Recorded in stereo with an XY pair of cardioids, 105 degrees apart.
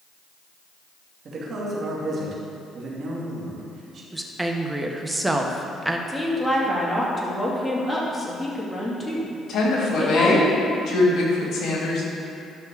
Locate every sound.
1.2 s a woman speaking: 55° right, 2.5 m
4.1 s a woman speaking: 15° right, 1.1 m
6.1 s a woman speaking: 5° left, 2 m
9.5 s a woman speaking: 60° left, 3 m